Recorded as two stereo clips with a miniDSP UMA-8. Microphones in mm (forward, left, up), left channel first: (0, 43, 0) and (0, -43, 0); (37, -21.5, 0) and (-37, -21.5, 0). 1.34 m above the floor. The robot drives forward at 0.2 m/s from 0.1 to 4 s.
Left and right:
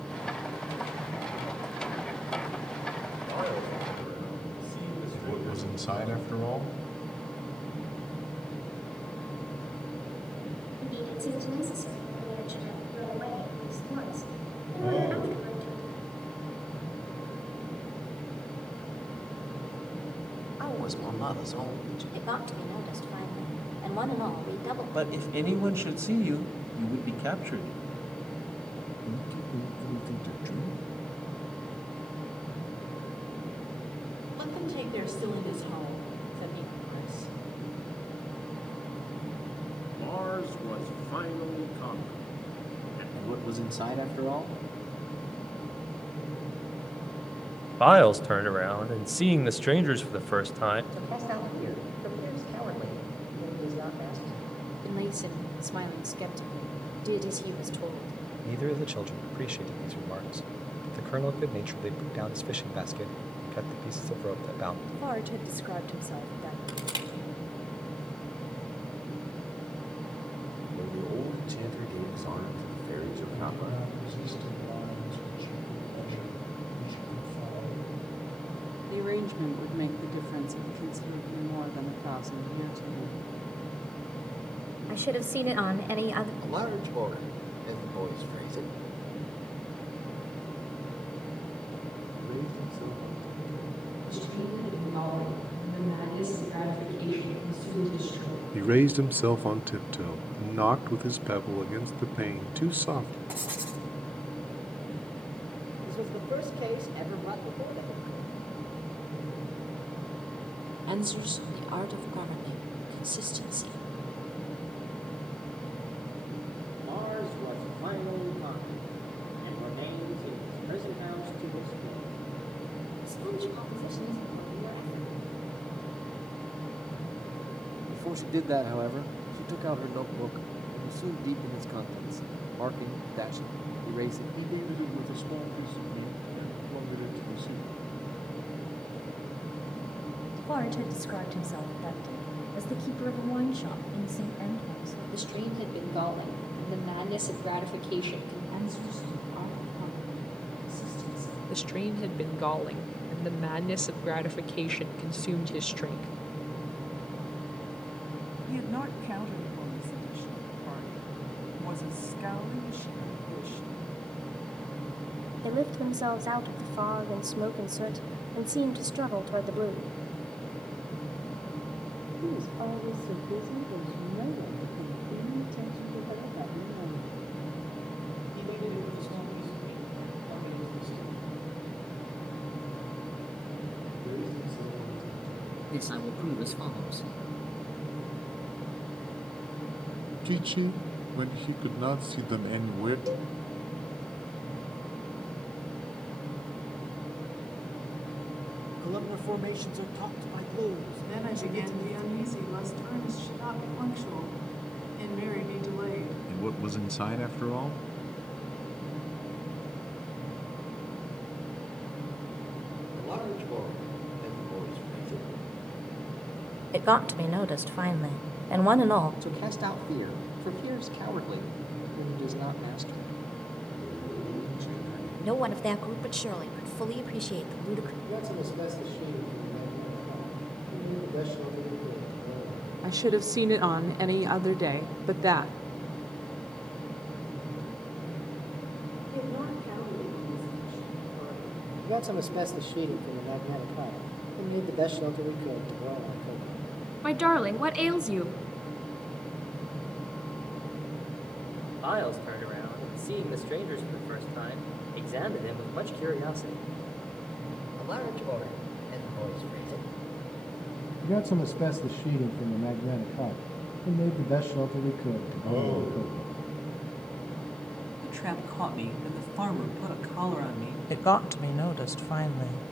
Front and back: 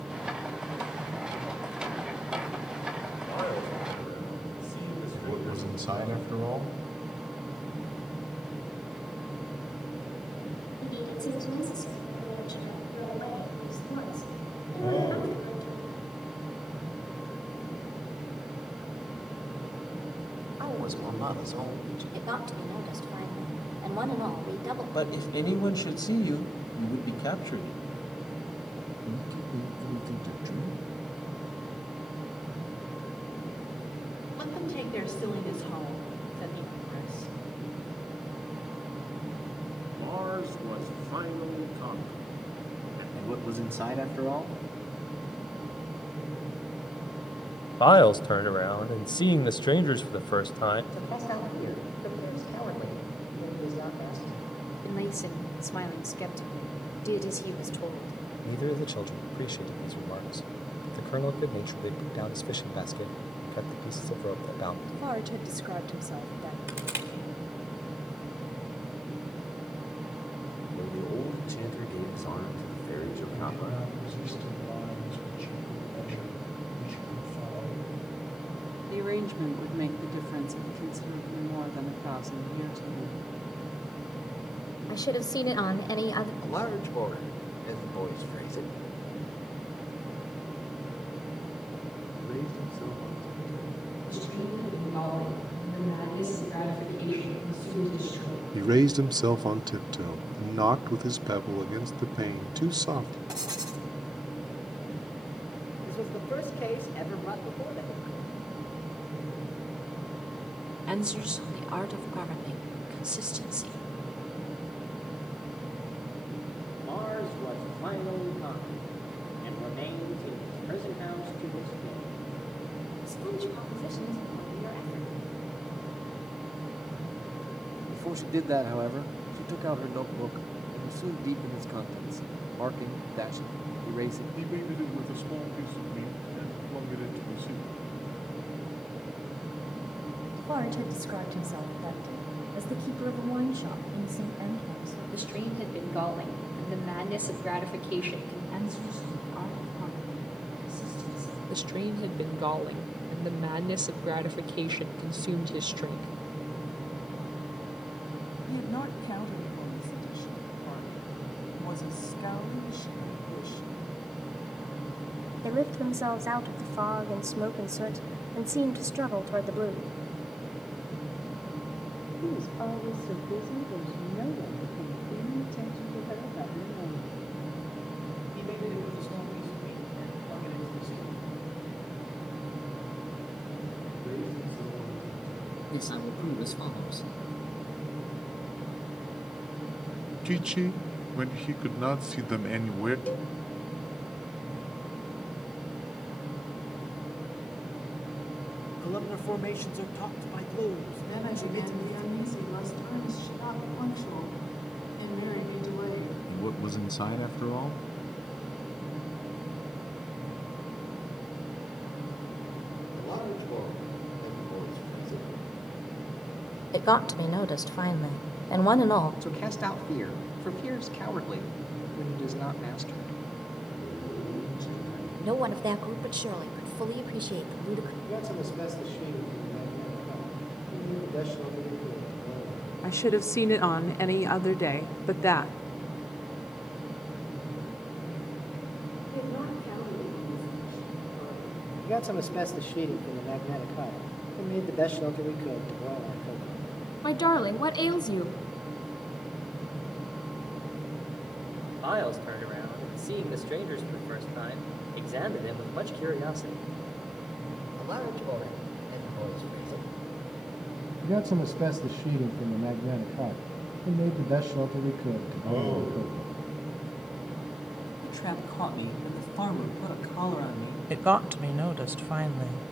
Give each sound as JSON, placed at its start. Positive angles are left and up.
{"t": 3.3, "sound": "a man speaking", "azimuth_deg": -55, "distance_m": 9.0}
{"t": 5.1, "sound": "a man speaking", "azimuth_deg": 180, "distance_m": 3.5}
{"t": 10.8, "sound": "a woman speaking", "azimuth_deg": -30, "distance_m": 8.0}
{"t": 14.8, "sound": "a man speaking", "azimuth_deg": -40, "distance_m": 8.0}
{"t": 20.6, "sound": "a woman speaking", "azimuth_deg": 180, "distance_m": 4.0}
{"t": 22.1, "sound": "a woman speaking", "azimuth_deg": -150, "distance_m": 4.5}
{"t": 24.9, "sound": "a woman speaking", "azimuth_deg": -30, "distance_m": 1.6}
{"t": 29.1, "sound": "a man speaking", "azimuth_deg": 155, "distance_m": 1.9}
{"t": 34.4, "sound": "a woman speaking", "azimuth_deg": -70, "distance_m": 5.5}
{"t": 39.9, "sound": "a man speaking", "azimuth_deg": 155, "distance_m": 2.0}
{"t": 43.1, "sound": "a man speaking", "azimuth_deg": -120, "distance_m": 2.5}
{"t": 47.8, "sound": "a man speaking", "azimuth_deg": 0, "distance_m": 0.5}
{"t": 50.9, "sound": "a man speaking", "azimuth_deg": -45, "distance_m": 3.0}
{"t": 54.8, "sound": "a woman speaking", "azimuth_deg": -55, "distance_m": 1.6}
{"t": 58.5, "sound": "a man speaking", "azimuth_deg": -15, "distance_m": 0.6}
{"t": 64.9, "sound": "a woman speaking", "azimuth_deg": -160, "distance_m": 1.5}
{"t": 66.7, "sound": "crushing", "azimuth_deg": -125, "distance_m": 4.0}
{"t": 70.8, "sound": "a man speaking", "azimuth_deg": -55, "distance_m": 3.0}
{"t": 73.3, "sound": "a man speaking", "azimuth_deg": -100, "distance_m": 7.5}
{"t": 78.9, "sound": "a woman speaking", "azimuth_deg": -140, "distance_m": 1.5}
{"t": 84.9, "sound": "a woman speaking", "azimuth_deg": -30, "distance_m": 1.0}
{"t": 86.4, "sound": "a man speaking", "azimuth_deg": -55, "distance_m": 1.7}
{"t": 92.2, "sound": "a man speaking", "azimuth_deg": -70, "distance_m": 1.4}
{"t": 94.1, "sound": "a woman speaking", "azimuth_deg": -65, "distance_m": 10.0}
{"t": 98.5, "sound": "a man speaking", "azimuth_deg": -160, "distance_m": 0.7}
{"t": 103.3, "sound": "writing", "azimuth_deg": -155, "distance_m": 3.0}
{"t": 105.9, "sound": "a man speaking", "azimuth_deg": -65, "distance_m": 1.6}
{"t": 110.9, "sound": "a woman speaking", "azimuth_deg": -100, "distance_m": 1.7}
{"t": 116.8, "sound": "a man speaking", "azimuth_deg": -75, "distance_m": 2.5}
{"t": 123.0, "sound": "a woman speaking", "azimuth_deg": -80, "distance_m": 6.0}
{"t": 127.9, "sound": "a man speaking", "azimuth_deg": -140, "distance_m": 0.6}
{"t": 134.3, "sound": "a man speaking", "azimuth_deg": -120, "distance_m": 1.7}
{"t": 140.4, "sound": "a woman speaking", "azimuth_deg": 175, "distance_m": 3.0}
{"t": 145.1, "sound": "a woman speaking", "azimuth_deg": -110, "distance_m": 4.5}
{"t": 148.5, "sound": "a woman speaking", "azimuth_deg": -105, "distance_m": 2.0}
{"t": 151.5, "sound": "a woman speaking", "azimuth_deg": 170, "distance_m": 0.7}
{"t": 158.5, "sound": "a woman speaking", "azimuth_deg": -30, "distance_m": 1.7}
{"t": 165.4, "sound": "a woman speaking", "azimuth_deg": -130, "distance_m": 1.0}
{"t": 172.2, "sound": "a woman speaking", "azimuth_deg": -75, "distance_m": 1.3}
{"t": 178.3, "sound": "a man speaking", "azimuth_deg": -95, "distance_m": 5.0}
{"t": 183.9, "sound": "a man speaking", "azimuth_deg": -115, "distance_m": 3.5}
{"t": 185.7, "sound": "a man speaking", "azimuth_deg": -20, "distance_m": 2.0}
{"t": 190.2, "sound": "a man speaking", "azimuth_deg": -100, "distance_m": 0.7}
{"t": 193.1, "sound": "a cowbell", "azimuth_deg": -65, "distance_m": 0.7}
{"t": 198.8, "sound": "a man speaking", "azimuth_deg": -60, "distance_m": 1.6}
{"t": 201.0, "sound": "a woman speaking", "azimuth_deg": -35, "distance_m": 4.5}
{"t": 206.3, "sound": "a man speaking", "azimuth_deg": 10, "distance_m": 0.7}
{"t": 213.0, "sound": "a man speaking", "azimuth_deg": -25, "distance_m": 5.5}
{"t": 216.7, "sound": "a woman speaking", "azimuth_deg": -25, "distance_m": 0.7}
{"t": 219.2, "sound": "a man speaking", "azimuth_deg": -80, "distance_m": 1.6}
{"t": 223.8, "sound": "a man speaking", "azimuth_deg": -30, "distance_m": 6.5}
{"t": 225.2, "sound": "a woman speaking", "azimuth_deg": 175, "distance_m": 1.4}
{"t": 228.0, "sound": "a man speaking", "azimuth_deg": -80, "distance_m": 4.5}
{"t": 232.8, "sound": "a woman speaking", "azimuth_deg": -50, "distance_m": 0.6}
{"t": 239.1, "sound": "a woman speaking", "azimuth_deg": -65, "distance_m": 5.5}
{"t": 241.8, "sound": "a man speaking", "azimuth_deg": -70, "distance_m": 1.5}
{"t": 247.0, "sound": "a woman speaking", "azimuth_deg": -10, "distance_m": 1.0}
{"t": 251.8, "sound": "a man speaking", "azimuth_deg": -155, "distance_m": 2.0}
{"t": 257.8, "sound": "a man speaking", "azimuth_deg": -165, "distance_m": 5.5}
{"t": 261.0, "sound": "a man speaking", "azimuth_deg": 145, "distance_m": 0.9}
{"t": 265.4, "sound": "a man speaking", "azimuth_deg": -140, "distance_m": 6.5}
{"t": 268.0, "sound": "a man speaking", "azimuth_deg": -30, "distance_m": 2.5}
{"t": 270.9, "sound": "a woman speaking", "azimuth_deg": 130, "distance_m": 0.5}